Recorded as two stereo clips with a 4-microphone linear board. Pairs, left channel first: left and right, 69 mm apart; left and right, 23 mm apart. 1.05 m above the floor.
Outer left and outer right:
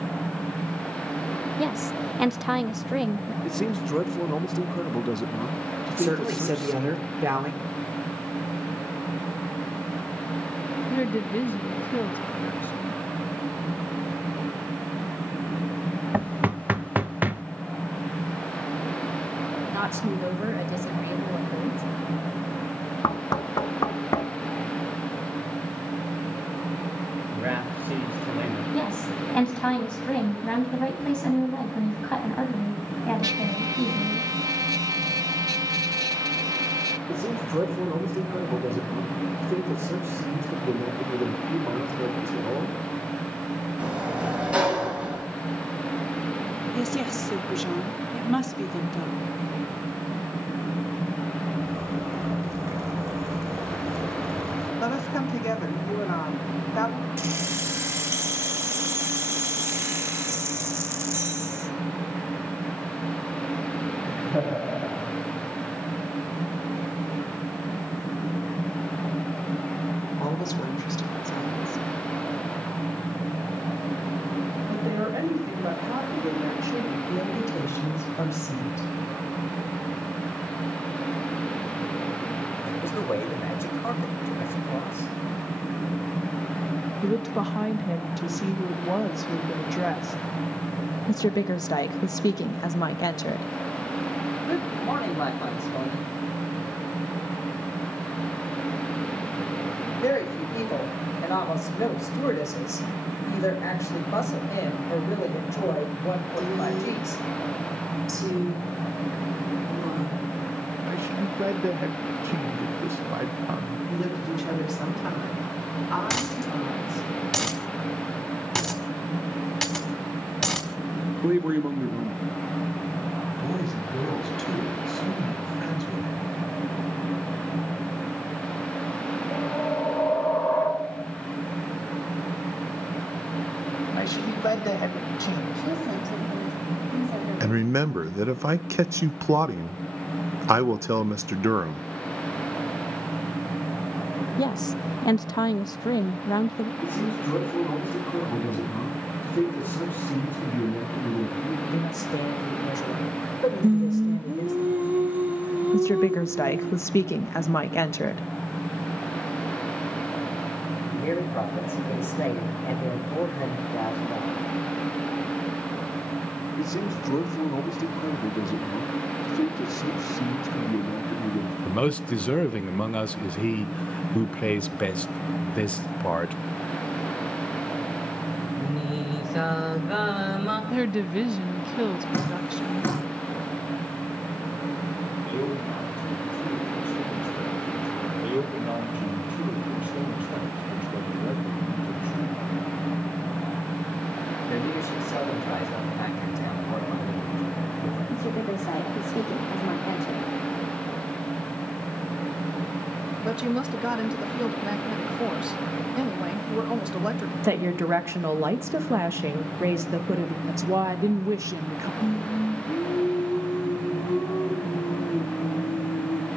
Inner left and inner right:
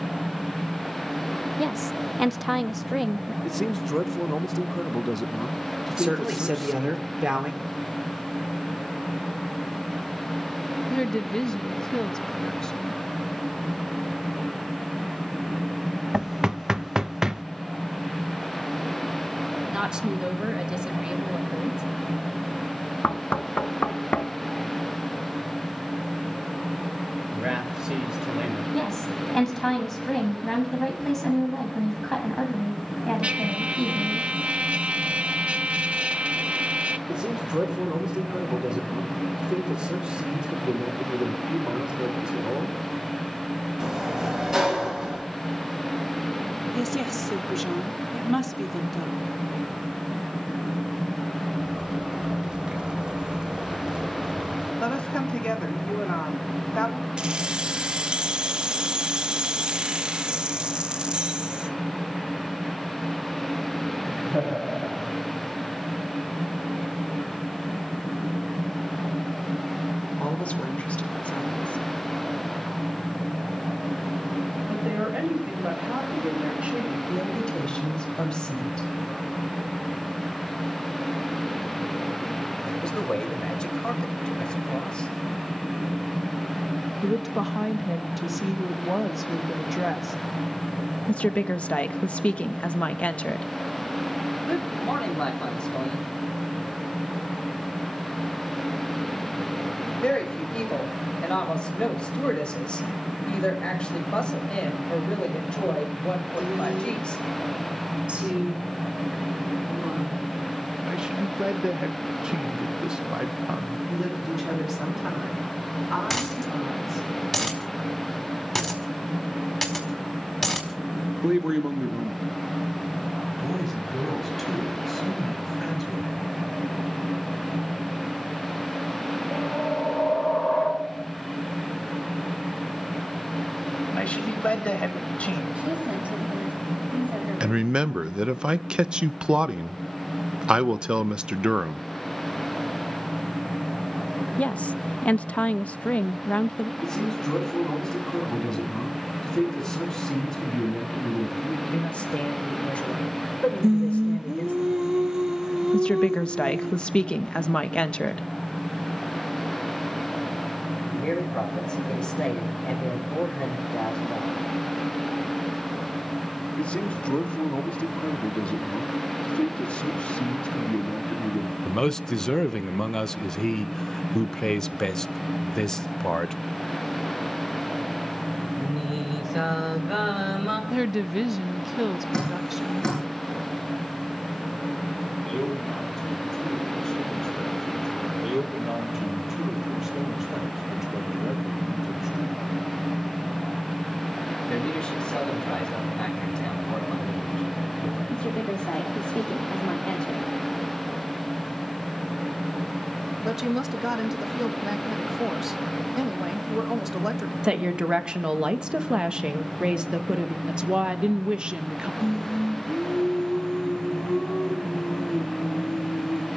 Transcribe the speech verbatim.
Yes, and tying a string. It seems dreadful and almost incredible, does it not? Certainly, said the other, bowing. Their division killed production. Not smooth over a disagreeable approach. Wrath sees Telema. Yes, and tying a string round the right place on your leg when you've cut an artery, added Harry eagerly. It seems dreadful and almost incredible, does it not? Think that such scenes could be enacted within a few miles of our place at all? Yes, yes, said Brujon. It must be then done. Let us come together, you and I. That all of us were interested in science. But they are anything but happy in their change. The implications are sent. Was the way the magic carpet drives across? He looked behind him to see who it was who had been addressed. Mister Bickersdyke was speaking as Mike entered. Good morning, my fine Scullion. Very few people, and almost no stewardesses, either actually bustle in or really enjoy one point five Gs. Two, one. I should be glad to have change of this five pound. We looked at each other sometime, eyes to eyes. Slavery among the room. Boys and girls, too, seem to be friends with him. I should be glad to have it change. And remember that if I catch you plotting, I will tell Mister Durham. Yes, and tying a string round the... It seems dreadful and almost incredible, does it not? To think that such scenes could be enacted within a few... We must stand against them. Mister Bickersdyke was speaking as Mike entered. Merely profits, it is slain, and nearly four hundred thousand dollars. It seems dreadful and almost incredible, does it not? To think that such scenes could be enacted within a... The most deserving among us is he who plays best this part. Their division kills production. They opened onto two of their stone steps, which go directly into the street. Their leadership seldom tries on the actor town or on the Mister Bickersdyke was speaking as Mike entered. But you must have got into the field of magnetic force. Anyway, you were almost electric. Set your directional lights to flashing, raise the hood of the... That's why I didn't wish him to come.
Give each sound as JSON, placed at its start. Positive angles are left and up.
{"t": 1.6, "sound": "a woman speaking", "side_deg": -5, "distance_m": 0.7}
{"t": 3.4, "sound": "a man speaking", "side_deg": 5, "distance_m": 0.8}
{"t": 6.0, "sound": "a man speaking", "side_deg": -35, "distance_m": 3.0}
{"t": 10.9, "sound": "a woman speaking", "side_deg": 30, "distance_m": 0.9}
{"t": 16.1, "sound": "knocking", "side_deg": -25, "distance_m": 0.8}
{"t": 19.7, "sound": "a woman speaking", "side_deg": -40, "distance_m": 1.8}
{"t": 23.0, "sound": "knocking", "side_deg": 65, "distance_m": 0.6}
{"t": 27.3, "sound": "a man speaking", "side_deg": -30, "distance_m": 4.5}
{"t": 28.7, "sound": "a woman speaking", "side_deg": 15, "distance_m": 7.0}
{"t": 33.2, "sound": "a trumpet", "side_deg": -60, "distance_m": 1.1}
{"t": 37.1, "sound": "a man speaking", "side_deg": -40, "distance_m": 4.0}
{"t": 43.8, "sound": "a sliding door", "side_deg": -15, "distance_m": 6.0}
{"t": 46.7, "sound": "a woman speaking", "side_deg": 5, "distance_m": 2.0}
{"t": 51.6, "sound": "a zipper", "side_deg": -50, "distance_m": 4.0}
{"t": 54.8, "sound": "a woman speaking", "side_deg": 45, "distance_m": 3.0}
{"t": 57.2, "sound": "keys jangling", "side_deg": -40, "distance_m": 1.3}
{"t": 64.0, "sound": "laughter", "side_deg": -5, "distance_m": 8.0}
{"t": 70.2, "sound": "a woman speaking", "side_deg": 75, "distance_m": 3.5}
{"t": 74.7, "sound": "a woman speaking", "side_deg": -55, "distance_m": 6.0}
{"t": 77.1, "sound": "a woman speaking", "side_deg": 40, "distance_m": 7.0}
{"t": 82.7, "sound": "a man speaking", "side_deg": 35, "distance_m": 4.5}
{"t": 87.0, "sound": "a woman speaking", "side_deg": 0, "distance_m": 1.2}
{"t": 91.1, "sound": "a woman speaking", "side_deg": 60, "distance_m": 1.3}
{"t": 94.5, "sound": "a man speaking", "side_deg": 40, "distance_m": 3.0}
{"t": 100.0, "sound": "a woman speaking", "side_deg": 50, "distance_m": 5.5}
{"t": 106.4, "sound": "a woman speaking", "side_deg": -55, "distance_m": 9.5}
{"t": 110.8, "sound": "a man speaking", "side_deg": -40, "distance_m": 1.1}
{"t": 113.9, "sound": "a woman speaking", "side_deg": -5, "distance_m": 8.5}
{"t": 116.1, "sound": "a dropped coin", "side_deg": 5, "distance_m": 4.5}
{"t": 121.2, "sound": "a man speaking", "side_deg": -30, "distance_m": 1.1}
{"t": 123.3, "sound": "a man speaking", "side_deg": 5, "distance_m": 8.5}
{"t": 129.3, "sound": "a whoosh", "side_deg": 25, "distance_m": 6.0}
{"t": 133.9, "sound": "a man speaking", "side_deg": 70, "distance_m": 5.5}
{"t": 135.6, "sound": "a woman speaking", "side_deg": -80, "distance_m": 8.5}
{"t": 137.4, "sound": "a man speaking", "side_deg": -45, "distance_m": 0.6}
{"t": 144.4, "sound": "a woman speaking", "side_deg": 70, "distance_m": 0.6}
{"t": 146.8, "sound": "a man speaking", "side_deg": 30, "distance_m": 7.5}
{"t": 151.6, "sound": "a man speaking", "side_deg": 70, "distance_m": 3.5}
{"t": 153.6, "sound": "singing", "side_deg": -20, "distance_m": 1.0}
{"t": 155.7, "sound": "a woman speaking", "side_deg": 40, "distance_m": 1.1}
{"t": 160.9, "sound": "a man speaking", "side_deg": 35, "distance_m": 4.5}
{"t": 166.6, "sound": "a man speaking", "side_deg": 60, "distance_m": 1.8}
{"t": 171.7, "sound": "a man speaking", "side_deg": 15, "distance_m": 0.9}
{"t": 178.6, "sound": "singing", "side_deg": -10, "distance_m": 3.0}
{"t": 180.7, "sound": "a woman speaking", "side_deg": -15, "distance_m": 0.6}
{"t": 182.1, "sound": "dripping", "side_deg": 30, "distance_m": 10.0}
{"t": 185.2, "sound": "a man speaking", "side_deg": 25, "distance_m": 9.5}
{"t": 188.2, "sound": "a man speaking", "side_deg": -25, "distance_m": 4.5}
{"t": 194.5, "sound": "a man speaking", "side_deg": 45, "distance_m": 7.5}
{"t": 198.1, "sound": "a woman speaking", "side_deg": 50, "distance_m": 2.5}
{"t": 203.2, "sound": "a woman speaking", "side_deg": -15, "distance_m": 1.5}
{"t": 207.4, "sound": "a woman speaking", "side_deg": -40, "distance_m": 1.4}
{"t": 210.5, "sound": "a woman speaking", "side_deg": -50, "distance_m": 1.3}
{"t": 212.0, "sound": "singing", "side_deg": 30, "distance_m": 5.5}